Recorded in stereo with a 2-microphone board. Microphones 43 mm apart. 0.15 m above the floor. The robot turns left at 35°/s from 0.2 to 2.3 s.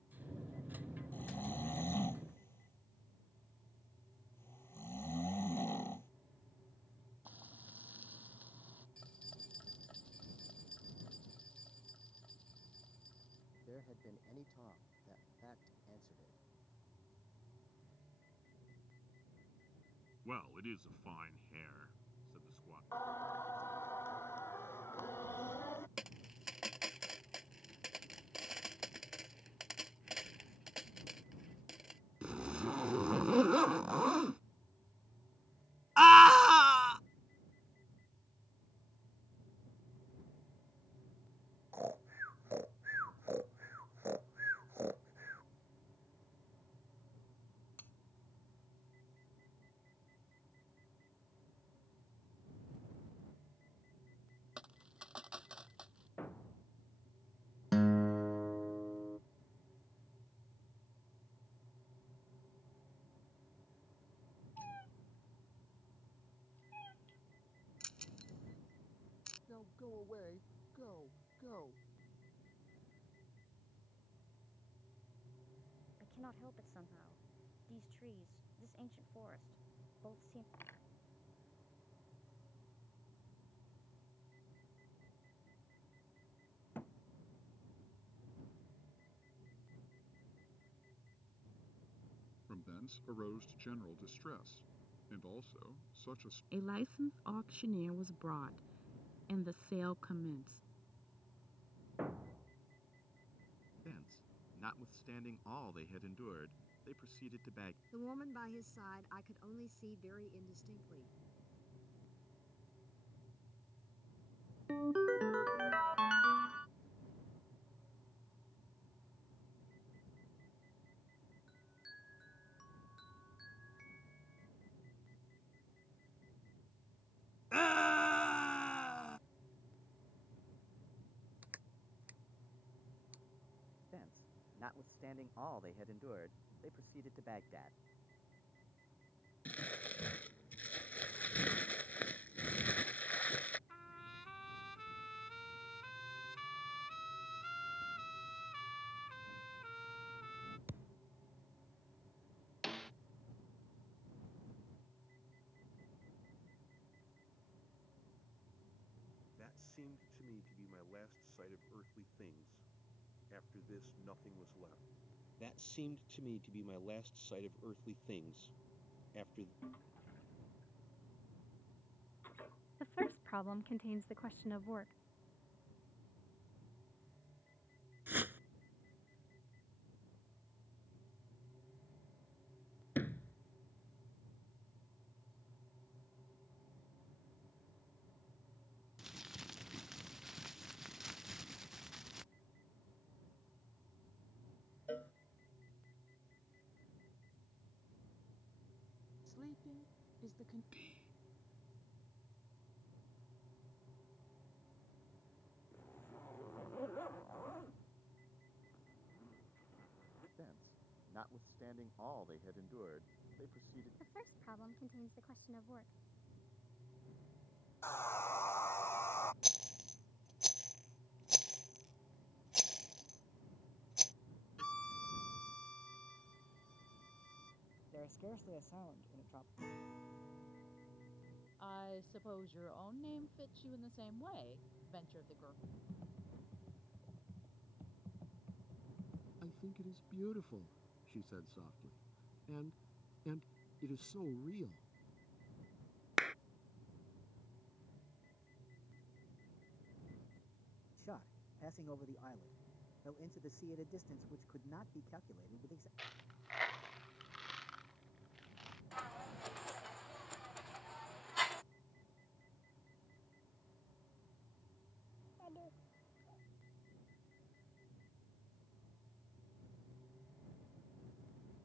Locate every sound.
1.1 s snoring: 50° left (ahead or behind); by 6.1 s 80° left
7.2 s frying: 45° right (ahead or behind)
9.0 s keys jangling: 20° left (ahead or behind)
13.5 s a man speaking: 20° left (ahead or behind)
20.2 s a man speaking: 20° right (ahead or behind)
22.9 s singing: 75° left (ahead or behind)
26.0 s a dropped coin: 10° right (ahead or behind)
32.2 s a zipper: 25° right (ahead or behind)
36.0 s a scream: 20° right (ahead or behind)
41.7 s snoring: 65° right (ahead or behind)
47.8 s cutlery clinking: 55° left (ahead or behind)
54.6 s a dropped coin: 20° right (ahead or behind)
56.2 s a thud: 45° left (ahead or behind)
57.7 s a guitar: 5° right (ahead or behind)
64.6 s a cat meowing: 45° left (ahead or behind)
67.8 s keys jangling: 20° left (ahead or behind)
69.5 s a man speaking: 40° left (ahead or behind)
76.0 s a woman speaking: 10° right (ahead or behind)
80.5 s cutlery clinking: 75° left (ahead or behind)
86.8 s a thud: 50° left (ahead or behind)
92.5 s a man speaking: 30° left (ahead or behind)
96.5 s a woman speaking: 30° right (ahead or behind)
102.0 s a thud: 40° right (ahead or behind)
103.8 s a man speaking: 30° left (ahead or behind)
107.9 s a woman speaking: centre (ahead or behind)
114.7 s a ringtone: 25° right (ahead or behind)
121.5 s a chime: 10° right (ahead or behind)
127.5 s a shout: 25° left (ahead or behind)
131.4 s crushing: 40° right (ahead or behind)
133.9 s a man speaking: 50° right (ahead or behind)
139.4 s crumpling: 40° left (ahead or behind)
143.7 s a trumpet: 5° right (ahead or behind)
150.7 s a thud: 55° right (ahead or behind)
152.6 s a snare drum: 10° left (ahead or behind)
159.4 s a man speaking: 10° left (ahead or behind)
165.4 s a man speaking: 25° left (ahead or behind)
169.6 s a toilet flushing: 50° left (ahead or behind)
172.8 s a woman speaking: 45° left (ahead or behind)
178.1 s a whoosh: 55° right (ahead or behind)
182.9 s a sliding door: 55° left (ahead or behind)
189.0 s crumpling: 10° right (ahead or behind)
194.9 s a cowbell: 45° left (ahead or behind)
199.3 s a woman speaking: centre (ahead or behind)
200.7 s whispering: 30° right (ahead or behind)
205.7 s a zipper: 60° left (ahead or behind)
210.4 s a man speaking: 55° right (ahead or behind)
214.0 s a woman speaking: 40° left (ahead or behind)
217.8 s sawing: 75° left (ahead or behind)
219.4 s a rattle: 10° right (ahead or behind)
224.6 s a violin: 25° left (ahead or behind)
227.9 s a man speaking: 70° left (ahead or behind)
229.6 s a guitar: 10° left (ahead or behind)
231.6 s a woman speaking: 30° left (ahead or behind)
235.6 s typing on a keyboard: 55° right (ahead or behind)
239.4 s a man speaking: 15° left (ahead or behind)
246.2 s a clap: 10° right (ahead or behind)
251.0 s a man speaking: 80° left
256.0 s a dropped coin: centre (ahead or behind)
258.9 s scissors: centre (ahead or behind)
265.2 s a child speaking: 65° left (ahead or behind)